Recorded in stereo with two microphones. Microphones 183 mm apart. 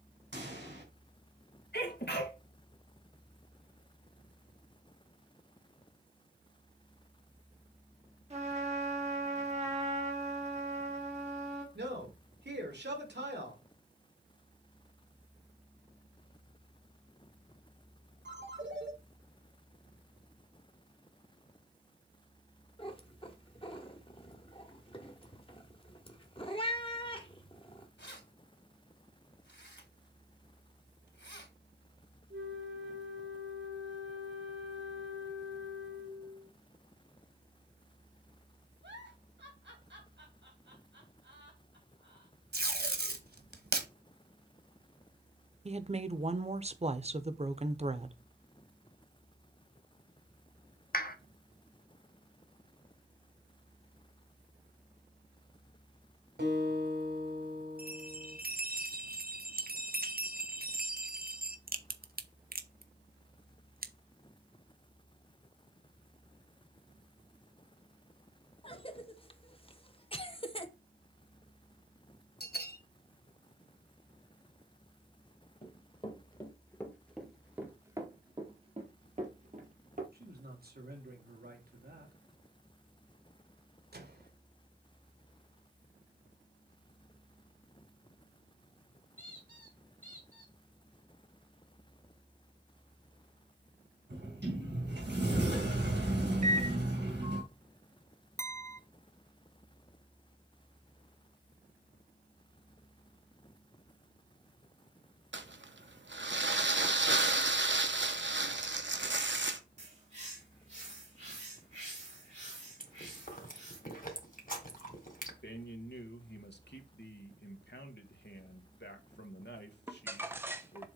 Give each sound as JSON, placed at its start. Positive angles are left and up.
{"t": 0.3, "sound": "a pop", "side_deg": -80, "distance_m": 3.5}
{"t": 1.7, "sound": "a sneeze", "side_deg": 65, "distance_m": 2.0}
{"t": 8.3, "sound": "a trumpet", "side_deg": -35, "distance_m": 2.5}
{"t": 11.8, "sound": "a man speaking", "side_deg": -70, "distance_m": 2.5}
{"t": 18.2, "sound": "a ringtone", "side_deg": -85, "distance_m": 3.5}
{"t": 22.8, "sound": "a cat meowing", "side_deg": 30, "distance_m": 1.2}
{"t": 28.0, "sound": "keys jangling", "side_deg": 80, "distance_m": 2.5}
{"t": 32.3, "sound": "a flute", "side_deg": -85, "distance_m": 3.0}
{"t": 38.8, "sound": "a giggle", "side_deg": -75, "distance_m": 4.0}
{"t": 42.5, "sound": "tape being pulled", "side_deg": -60, "distance_m": 1.2}
{"t": 45.6, "sound": "a woman speaking", "side_deg": -35, "distance_m": 0.7}
{"t": 50.9, "sound": "a clap", "side_deg": 55, "distance_m": 0.8}
{"t": 56.4, "sound": "a guitar", "side_deg": -65, "distance_m": 3.5}
{"t": 57.8, "sound": "a bell", "side_deg": -55, "distance_m": 0.6}
{"t": 61.7, "sound": "a crack", "side_deg": -55, "distance_m": 0.7}
{"t": 68.6, "sound": "a cough", "side_deg": 30, "distance_m": 1.1}
{"t": 72.4, "sound": "a bell", "side_deg": 60, "distance_m": 1.1}
{"t": 75.6, "sound": "running footsteps", "side_deg": 30, "distance_m": 1.8}
{"t": 80.1, "sound": "a man speaking", "side_deg": -60, "distance_m": 2.5}
{"t": 83.9, "sound": "a microwave", "side_deg": -60, "distance_m": 1.1}
{"t": 89.2, "sound": "a squeak", "side_deg": -45, "distance_m": 3.5}
{"t": 94.1, "sound": "a sliding door", "side_deg": -70, "distance_m": 4.5}
{"t": 96.4, "sound": "a microwave", "side_deg": -40, "distance_m": 0.8}
{"t": 98.4, "sound": "a clink", "side_deg": 15, "distance_m": 0.6}
{"t": 105.3, "sound": "crumpling", "side_deg": -85, "distance_m": 0.9}
{"t": 109.8, "sound": "a bird", "side_deg": -40, "distance_m": 3.0}
{"t": 112.8, "sound": "chewing", "side_deg": 50, "distance_m": 1.8}
{"t": 115.4, "sound": "a man speaking", "side_deg": 70, "distance_m": 1.5}
{"t": 119.9, "sound": "crumpling", "side_deg": -10, "distance_m": 0.7}